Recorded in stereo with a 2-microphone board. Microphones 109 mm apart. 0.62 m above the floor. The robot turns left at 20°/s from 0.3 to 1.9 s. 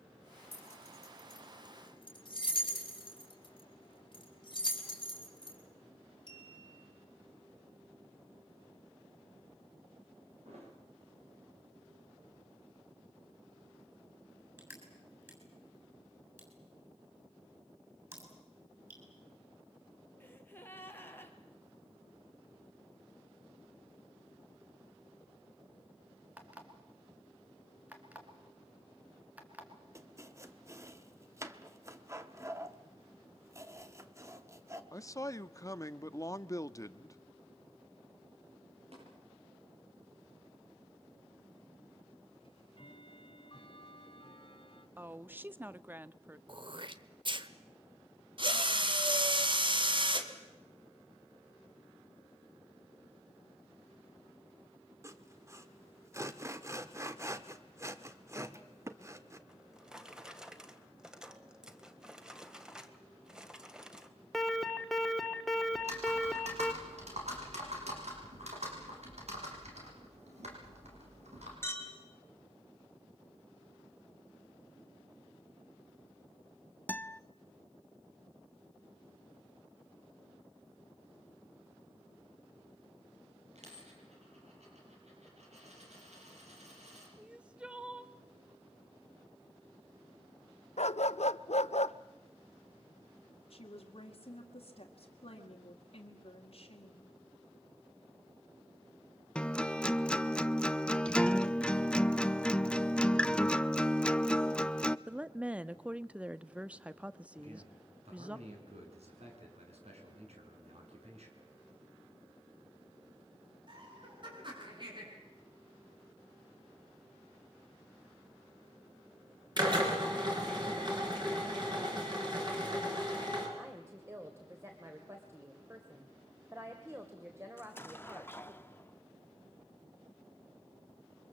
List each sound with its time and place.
0.5 s keys jangling: 15° left (ahead or behind), 6 m; by 5.6 s 45° left (ahead or behind), 6 m
6.3 s a clink: 45° left (ahead or behind), 5.5 m
10.4 s a thud: 70° right (ahead or behind), 9 m
14.6 s crushing: 20° right (ahead or behind), 7.5 m
20.2 s a gasp: 20° left (ahead or behind), 2.5 m
26.4 s an alarm clock: 15° right (ahead or behind), 2.5 m
29.9 s chopping: 25° right (ahead or behind), 1.3 m
34.9 s a man speaking: 30° left (ahead or behind), 0.7 m
38.9 s tapping: 60° right (ahead or behind), 9.5 m
42.4 s ticking: 50° left (ahead or behind), 1.7 m
45.0 s a woman speaking: 20° right (ahead or behind), 0.6 m
46.5 s throat clearing: 50° right (ahead or behind), 1.0 m
48.4 s a drill: 50° right (ahead or behind), 1.9 m
55.0 s sawing: 25° right (ahead or behind), 1.2 m
59.5 s a drawer: 5° right (ahead or behind), 1.6 m
64.3 s an alarm: centre (ahead or behind), 1.7 m
65.7 s typing on a keyboard: 85° right, 6 m
71.6 s a clink: 20° left (ahead or behind), 5 m
76.9 s a guitar: 15° left (ahead or behind), 0.6 m
83.5 s a dropped coin: 85° right, 7 m
87.2 s crying: 10° right (ahead or behind), 1.0 m
90.8 s a dog barking: 80° left, 0.5 m
93.5 s a woman speaking: 55° left (ahead or behind), 1.9 m
99.3 s a guitar: 10° left (ahead or behind), 0.5 m
105.1 s a woman speaking: 10° right (ahead or behind), 0.5 m
107.4 s a man speaking: 70° right (ahead or behind), 6 m
113.7 s laughter: 45° right (ahead or behind), 7.5 m
119.6 s a drill: 40° right (ahead or behind), 6 m
123.6 s a woman speaking: 25° right (ahead or behind), 2.5 m
127.6 s an explosion: 20° left (ahead or behind), 0.7 m